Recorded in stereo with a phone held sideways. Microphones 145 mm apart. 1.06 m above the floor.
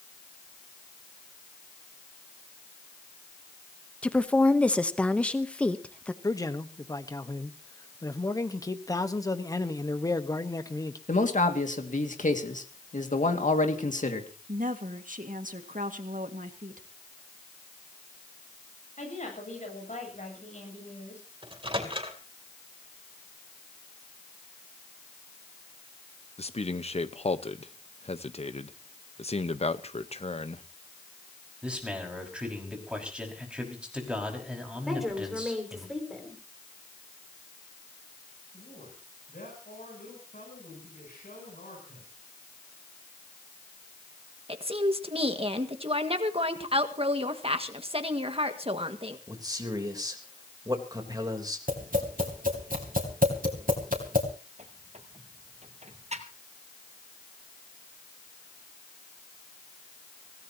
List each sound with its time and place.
4.0 s a woman speaking: 10° left (ahead or behind), 1.0 m
6.2 s a man speaking: 25° left (ahead or behind), 1.2 m
11.1 s a man speaking: 60° left (ahead or behind), 2 m
14.5 s a woman speaking: 70° right (ahead or behind), 1.9 m
19.0 s a woman speaking: 55° left (ahead or behind), 9 m
21.4 s a microwave: 35° right (ahead or behind), 3.5 m
26.4 s a man speaking: 45° left (ahead or behind), 1.0 m
31.6 s a man speaking: 10° right (ahead or behind), 5.5 m
34.9 s a woman speaking: centre (ahead or behind), 5.5 m
38.5 s a man speaking: 80° left, 9 m
44.5 s a woman speaking: 40° right (ahead or behind), 1.8 m
49.3 s a man speaking: 30° right (ahead or behind), 3.5 m
51.7 s tapping: 75° right (ahead or behind), 3.5 m
54.6 s a squeak: 50° right (ahead or behind), 1.8 m